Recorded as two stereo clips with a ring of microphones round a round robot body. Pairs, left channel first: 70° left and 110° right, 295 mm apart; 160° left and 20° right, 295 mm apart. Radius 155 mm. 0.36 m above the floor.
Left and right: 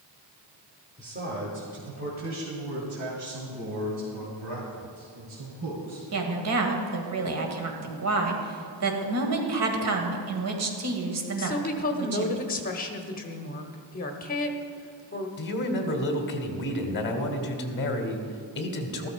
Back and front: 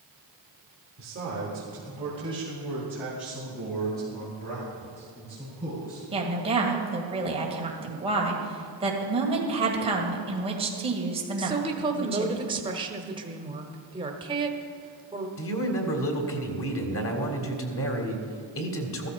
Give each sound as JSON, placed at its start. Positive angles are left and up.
{"t": 1.0, "sound": "a man speaking", "azimuth_deg": -50, "distance_m": 2.0}
{"t": 6.1, "sound": "a woman speaking", "azimuth_deg": -90, "distance_m": 2.0}
{"t": 11.4, "sound": "a woman speaking", "azimuth_deg": 35, "distance_m": 1.1}
{"t": 15.4, "sound": "a man speaking", "azimuth_deg": 120, "distance_m": 1.8}